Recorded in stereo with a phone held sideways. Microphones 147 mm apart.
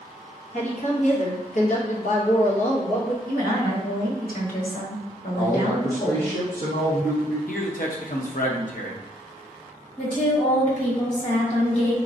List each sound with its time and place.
0.5 s a woman speaking: 60° left (ahead or behind), 1.2 m
3.2 s a woman speaking: 70° left (ahead or behind), 1.3 m
5.4 s a man speaking: 70° left (ahead or behind), 1.0 m
7.5 s a man speaking: 70° left (ahead or behind), 0.7 m
10.0 s a woman speaking: 50° left (ahead or behind), 1.1 m